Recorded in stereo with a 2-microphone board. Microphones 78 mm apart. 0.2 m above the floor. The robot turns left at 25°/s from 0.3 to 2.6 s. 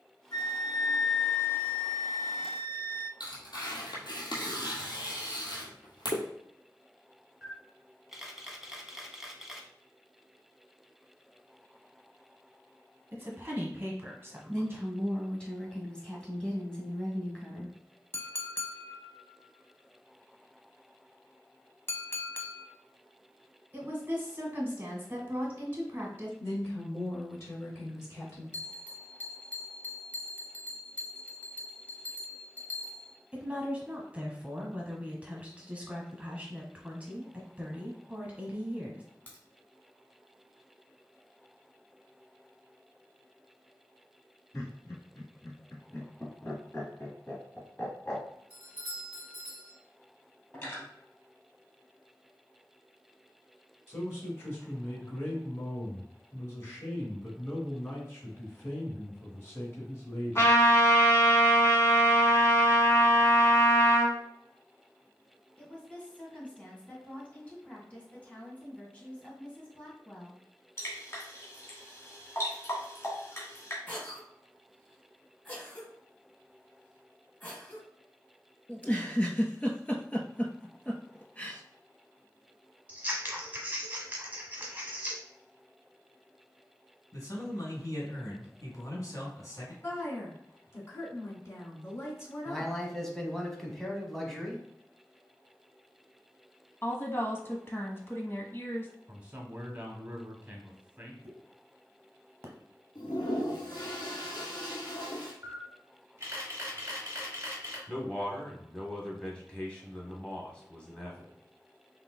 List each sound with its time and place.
0.3 s a flute: 90° left, 0.6 m; by 3.1 s 30° left, 0.6 m
3.2 s tearing paper: 70° left (ahead or behind), 1.7 m
7.4 s a camera shutter: 5° right (ahead or behind), 0.9 m
13.1 s a woman speaking: 30° right (ahead or behind), 1.5 m
14.5 s a woman speaking: 10° left (ahead or behind), 1.7 m
18.1 s a clink: 30° left (ahead or behind), 0.6 m
23.7 s a woman speaking: 30° right (ahead or behind), 1.6 m
26.4 s a woman speaking: 35° left (ahead or behind), 2.5 m
28.5 s a bell: 20° left (ahead or behind), 0.7 m
33.3 s a woman speaking: 15° right (ahead or behind), 1.4 m
39.3 s a crack: 25° left (ahead or behind), 2 m
44.5 s laughter: 25° left (ahead or behind), 1.5 m
48.5 s a doorbell: 20° right (ahead or behind), 2 m
50.5 s cutlery clinking: 35° left (ahead or behind), 2.5 m
53.9 s a man speaking: 30° left (ahead or behind), 2.5 m
60.4 s a trumpet: 35° left (ahead or behind), 1.2 m
65.6 s a woman speaking: 15° left (ahead or behind), 2 m
70.8 s dripping: 35° left (ahead or behind), 2 m
73.9 s a cough: 20° left (ahead or behind), 2.0 m
78.7 s a giggle: 20° left (ahead or behind), 0.8 m
82.9 s scissors: 20° right (ahead or behind), 1.2 m
87.1 s a man speaking: 45° left (ahead or behind), 2 m
89.8 s a woman speaking: 35° left (ahead or behind), 2 m
92.5 s a man speaking: 5° left (ahead or behind), 1.1 m
96.8 s a woman speaking: 30° left (ahead or behind), 1.2 m
99.1 s a man speaking: 20° right (ahead or behind), 1.0 m
101.2 s a pop: 35° right (ahead or behind), 1.0 m
103.0 s a toilet flushing: 70° left (ahead or behind), 2.5 m
105.4 s a camera shutter: 40° right (ahead or behind), 2.0 m
107.9 s a man speaking: 15° left (ahead or behind), 1.3 m